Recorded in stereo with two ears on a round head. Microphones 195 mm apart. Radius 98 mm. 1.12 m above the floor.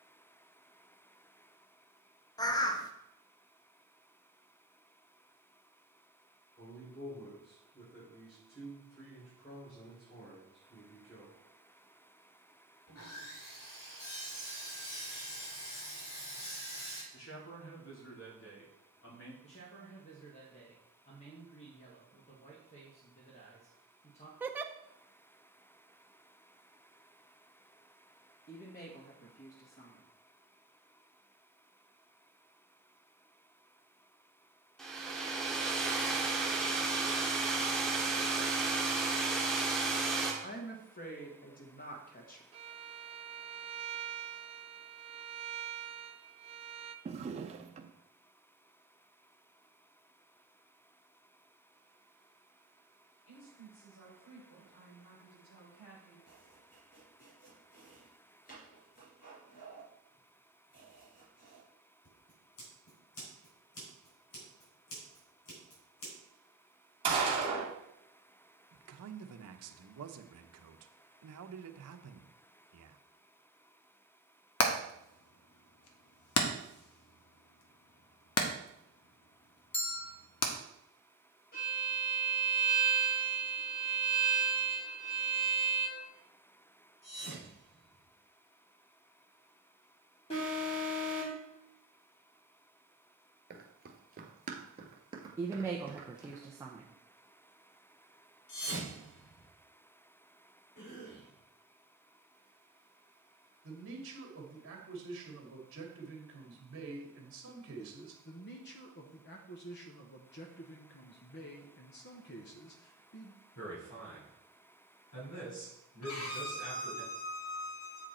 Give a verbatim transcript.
Only bullwhips with at least two three-inch prongs on its horns may be killed. The chaperone had a visitor that day. A man. The chaperone had a visitor that day. A man in green yellow with a white face and vivid eyes. He talked. Even Mabel had refused to sign. I am afraid I did not catch her. Instances are frequent, I am happy to tell Kathy. What kind of an accident was it, Redcoat? And how did it happen? Yeah. Even Mabel had refused to sign. The nature of the acquisition of objective incomes may, in some cases, the nature of the acquisition of objective incomes may, in some cases, be very fine. And this, written just after it.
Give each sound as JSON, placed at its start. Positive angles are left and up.
{"t": 2.4, "sound": "a bird", "side_deg": 15, "distance_m": 0.6}
{"t": 6.6, "sound": "a man speaking", "side_deg": 25, "distance_m": 3.5}
{"t": 12.9, "sound": "sawing", "side_deg": 70, "distance_m": 3.0}
{"t": 17.1, "sound": "a man speaking", "side_deg": 55, "distance_m": 3.0}
{"t": 19.4, "sound": "a man speaking", "side_deg": 30, "distance_m": 1.5}
{"t": 24.4, "sound": "a giggle", "side_deg": -10, "distance_m": 0.6}
{"t": 28.5, "sound": "a woman speaking", "side_deg": 45, "distance_m": 1.6}
{"t": 34.8, "sound": "a hair dryer", "side_deg": 0, "distance_m": 1.2}
{"t": 40.4, "sound": "a woman speaking", "side_deg": 40, "distance_m": 1.4}
{"t": 42.5, "sound": "a violin", "side_deg": -25, "distance_m": 0.5}
{"t": 47.0, "sound": "a drawer", "side_deg": -30, "distance_m": 0.6}
{"t": 53.3, "sound": "a woman speaking", "side_deg": 65, "distance_m": 4.5}
{"t": 56.3, "sound": "chopping", "side_deg": 35, "distance_m": 3.5}
{"t": 62.0, "sound": "scissors", "side_deg": 70, "distance_m": 5.0}
{"t": 67.0, "sound": "a gunshot", "side_deg": -25, "distance_m": 2.5}
{"t": 68.7, "sound": "a man speaking", "side_deg": -75, "distance_m": 0.8}
{"t": 74.6, "sound": "hammering", "side_deg": 65, "distance_m": 1.0}
{"t": 79.7, "sound": "a bell", "side_deg": 25, "distance_m": 1.1}
{"t": 81.5, "sound": "a violin", "side_deg": 40, "distance_m": 3.5}
{"t": 87.0, "sound": "a thud", "side_deg": 45, "distance_m": 4.5}
{"t": 90.3, "sound": "an alarm", "side_deg": 25, "distance_m": 3.5}
{"t": 93.5, "sound": "running footsteps", "side_deg": -50, "distance_m": 1.5}
{"t": 95.4, "sound": "a woman speaking", "side_deg": -10, "distance_m": 0.7}
{"t": 98.5, "sound": "a thud", "side_deg": 50, "distance_m": 2.5}
{"t": 100.8, "sound": "a cough", "side_deg": 50, "distance_m": 3.0}
{"t": 103.6, "sound": "a man speaking", "side_deg": -60, "distance_m": 2.0}
{"t": 108.2, "sound": "a man speaking", "side_deg": 50, "distance_m": 0.9}
{"t": 113.5, "sound": "a man speaking", "side_deg": 70, "distance_m": 4.5}
{"t": 116.0, "sound": "a violin", "side_deg": 70, "distance_m": 1.2}